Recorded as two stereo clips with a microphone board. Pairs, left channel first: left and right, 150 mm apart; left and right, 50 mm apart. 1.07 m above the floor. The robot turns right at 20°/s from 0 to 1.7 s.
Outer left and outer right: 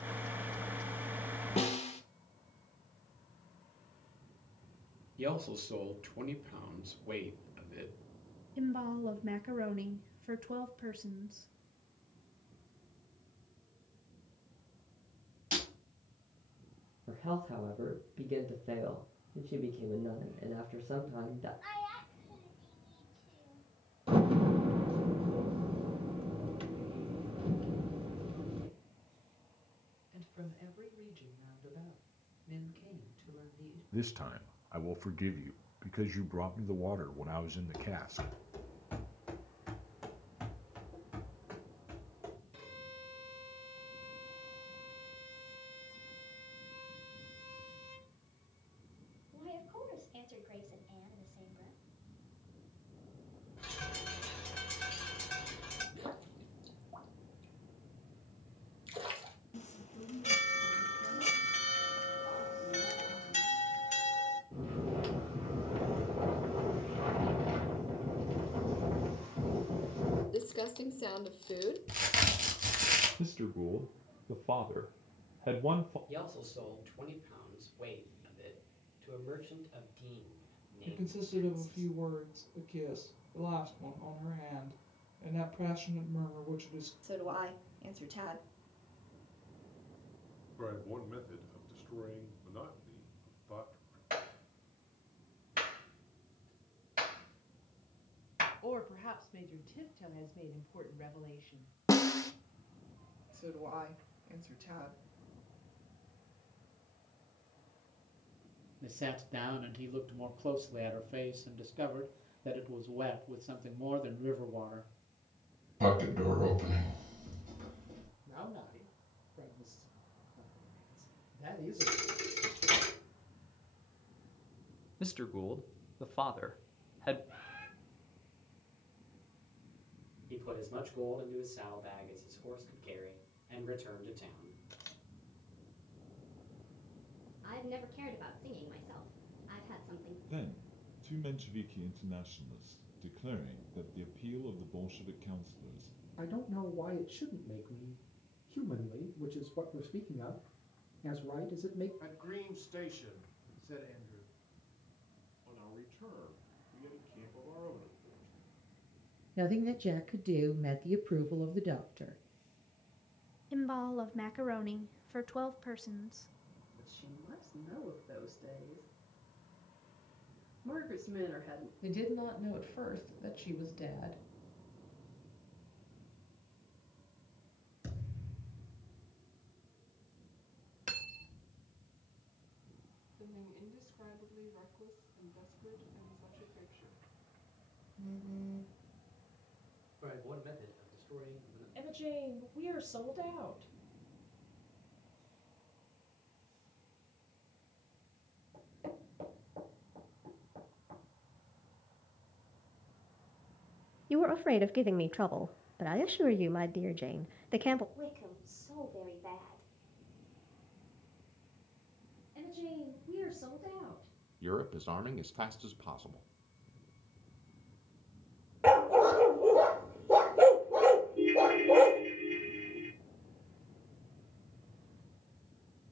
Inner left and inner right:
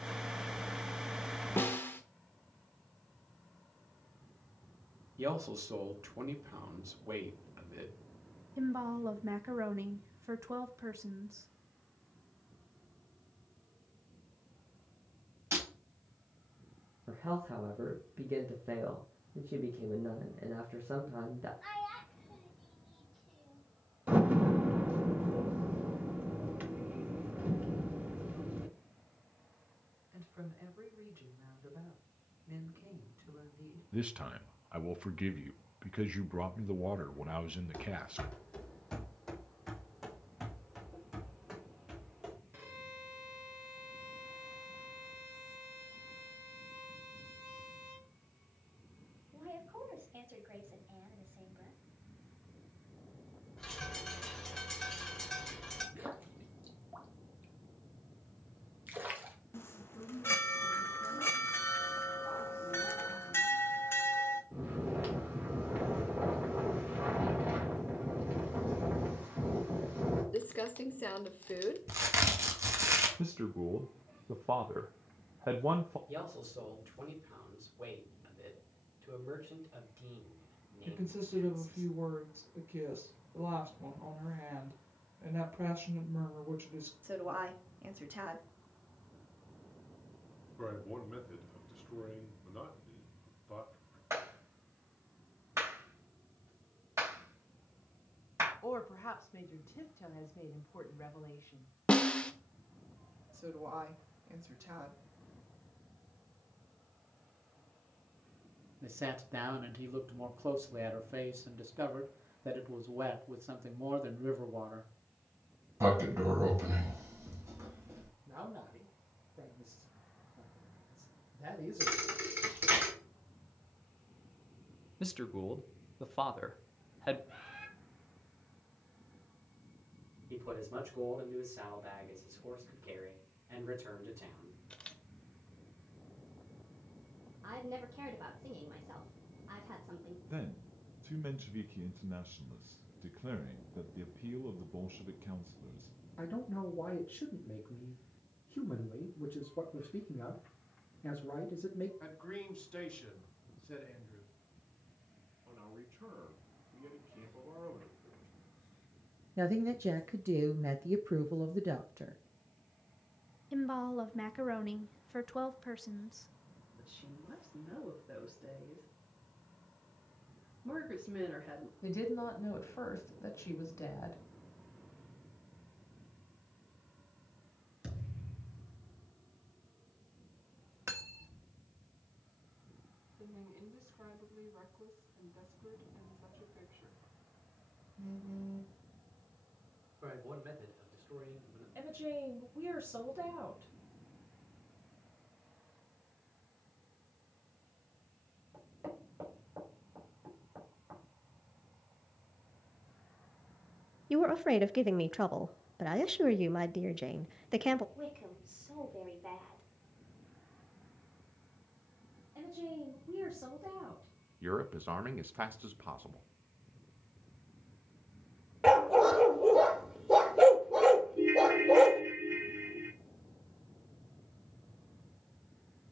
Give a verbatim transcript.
He also sold twenty pounds weight of it. Timbale of macaroni for twelve persons. Her health, however, began to fail, and she became a nun, and after some time died. I actually need to. And from every region round about, men came to learn the issue. This time I will forgive you, because you brought me the water when I was in the cask. Why, of course, answered Grace and Anne in the same breath. Disgusting sound of food. Mister Gould, the father, had one fa- He also sold twenty pounds weight of it to a merchant of Guines. It consisted of a few words, a kiss, the last one, on her hand, and that passionate murmur which was... So do I, answered Tad. Describe one method of destroying monotony of thought. Or perhaps Major Tipton has made important revelation. So do I, answered Tad. They sat down, and he looked more closely at her face and discovered that it was wet with something more than river water. Pocket door opening. Now, Noddy, cried Missus That is it. Mister Gould, the father, had... He put as much gold into his saddlebag as his horse could carry and returned to town. I've never cared about singing myself. I've had something. Then, two Mensheviki internationalists declaring that the appeal of the Bolshevik councillors... I don't know why it shouldn't make me humanly, which is what we're speaking of, as right as it make... At Green Station, said Andrew. On our return, we had a camp of our own, unfortunately. Nothing that Jack could do met the approval of the doctor. Timbale of macaroni for twelve persons. But she must know of those days. Margaret's manner hadn't... They did not know at first that she was dead. Something indescribably reckless and desperate in such a picture. Mm-hmm. Right, one method of destroying... Emma Jane, we are sold out. You were afraid of giving me trouble, but I assure you, my dear Jane, the Campbell... Wickham, so very bad. Emma Jane, we are sold out. Europe is arming as fast as possible.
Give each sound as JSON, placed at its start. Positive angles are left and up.
{"t": 1.6, "sound": "a snare drum", "side_deg": 45, "distance_m": 0.9}
{"t": 5.2, "sound": "a man speaking", "side_deg": -85, "distance_m": 1.5}
{"t": 8.6, "sound": "a woman speaking", "side_deg": -70, "distance_m": 1.1}
{"t": 15.5, "sound": "breaking glass", "side_deg": -65, "distance_m": 4.0}
{"t": 17.1, "sound": "a man speaking", "side_deg": -50, "distance_m": 1.2}
{"t": 21.6, "sound": "a child speaking", "side_deg": 0, "distance_m": 2.0}
{"t": 24.1, "sound": "a door slam", "side_deg": -35, "distance_m": 1.2}
{"t": 30.1, "sound": "a woman speaking", "side_deg": -65, "distance_m": 5.5}
{"t": 33.9, "sound": "a man speaking", "side_deg": -20, "distance_m": 0.8}
{"t": 37.7, "sound": "running footsteps", "side_deg": 30, "distance_m": 1.8}
{"t": 42.5, "sound": "a violin", "side_deg": -45, "distance_m": 3.0}
{"t": 49.3, "sound": "a woman speaking", "side_deg": -55, "distance_m": 2.5}
{"t": 53.6, "sound": "a bird", "side_deg": 10, "distance_m": 3.0}
{"t": 56.0, "sound": "a splash", "side_deg": -40, "distance_m": 1.4}
{"t": 59.5, "sound": "a chime", "side_deg": 50, "distance_m": 0.7}
{"t": 64.5, "sound": "snoring", "side_deg": -45, "distance_m": 3.0}
{"t": 70.3, "sound": "crumpling", "side_deg": 35, "distance_m": 0.6}
{"t": 71.9, "sound": "a crack", "side_deg": -65, "distance_m": 1.3}
{"t": 73.2, "sound": "a man speaking", "side_deg": -60, "distance_m": 0.7}
{"t": 76.1, "sound": "a man speaking", "side_deg": -80, "distance_m": 4.0}
{"t": 80.8, "sound": "a woman speaking", "side_deg": -55, "distance_m": 4.0}
{"t": 87.0, "sound": "a woman speaking", "side_deg": -40, "distance_m": 1.5}
{"t": 90.6, "sound": "a man speaking", "side_deg": 0, "distance_m": 2.0}
{"t": 94.1, "sound": "a clap", "side_deg": -75, "distance_m": 4.5}
{"t": 98.6, "sound": "a woman speaking", "side_deg": 65, "distance_m": 1.4}
{"t": 101.9, "sound": "a snare drum", "side_deg": 20, "distance_m": 0.8}
{"t": 103.3, "sound": "a woman speaking", "side_deg": -70, "distance_m": 2.0}
{"t": 108.8, "sound": "a man speaking", "side_deg": -60, "distance_m": 1.7}
{"t": 115.8, "sound": "a sliding door", "side_deg": -65, "distance_m": 2.0}
{"t": 118.3, "sound": "a man speaking", "side_deg": -60, "distance_m": 2.0}
{"t": 121.8, "sound": "a thud", "side_deg": -45, "distance_m": 1.7}
{"t": 125.0, "sound": "a man speaking", "side_deg": 5, "distance_m": 0.8}
{"t": 127.3, "sound": "a bird", "side_deg": -10, "distance_m": 2.0}
{"t": 130.3, "sound": "a man speaking", "side_deg": -85, "distance_m": 5.0}
{"t": 134.7, "sound": "a camera shutter", "side_deg": 20, "distance_m": 0.8}
{"t": 137.4, "sound": "a woman speaking", "side_deg": -80, "distance_m": 1.0}
{"t": 140.2, "sound": "a man speaking", "side_deg": -50, "distance_m": 0.7}
{"t": 146.2, "sound": "a man speaking", "side_deg": 35, "distance_m": 1.5}
{"t": 152.0, "sound": "a man speaking", "side_deg": 20, "distance_m": 2.5}
{"t": 155.4, "sound": "a man speaking", "side_deg": -75, "distance_m": 6.0}
{"t": 159.4, "sound": "a woman speaking", "side_deg": -60, "distance_m": 0.6}
{"t": 163.5, "sound": "a woman speaking", "side_deg": 0, "distance_m": 0.6}
{"t": 166.8, "sound": "a woman speaking", "side_deg": -25, "distance_m": 2.0}
{"t": 171.8, "sound": "a woman speaking", "side_deg": 75, "distance_m": 1.8}
{"t": 177.8, "sound": "a thud", "side_deg": -15, "distance_m": 3.5}
{"t": 180.9, "sound": "cutlery clinking", "side_deg": -60, "distance_m": 1.3}
{"t": 183.2, "sound": "a woman speaking", "side_deg": -85, "distance_m": 6.0}
{"t": 188.0, "sound": "a phone buzzing", "side_deg": -85, "distance_m": 6.0}
{"t": 190.0, "sound": "a man speaking", "side_deg": -60, "distance_m": 2.5}
{"t": 191.8, "sound": "a woman speaking", "side_deg": -55, "distance_m": 2.5}
{"t": 198.5, "sound": "knocking", "side_deg": -70, "distance_m": 4.0}
{"t": 204.1, "sound": "a woman speaking", "side_deg": -10, "distance_m": 0.5}
{"t": 207.9, "sound": "a woman speaking", "side_deg": -20, "distance_m": 3.0}
{"t": 212.3, "sound": "a woman speaking", "side_deg": -75, "distance_m": 2.0}
{"t": 214.4, "sound": "a man speaking", "side_deg": -40, "distance_m": 0.7}
{"t": 218.6, "sound": "a dog barking", "side_deg": -15, "distance_m": 0.9}
{"t": 221.2, "sound": "a ringtone", "side_deg": -55, "distance_m": 1.1}